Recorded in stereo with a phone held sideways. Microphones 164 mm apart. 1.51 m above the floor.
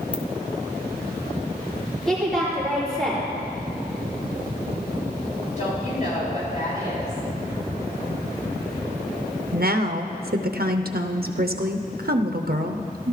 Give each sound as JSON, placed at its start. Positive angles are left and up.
{"t": 0.1, "sound": "a ringtone", "side_deg": 10, "distance_m": 1.0}
{"t": 2.1, "sound": "a woman speaking", "side_deg": 5, "distance_m": 6.0}
{"t": 5.6, "sound": "a woman speaking", "side_deg": 50, "distance_m": 5.5}
{"t": 9.5, "sound": "a woman speaking", "side_deg": -70, "distance_m": 0.7}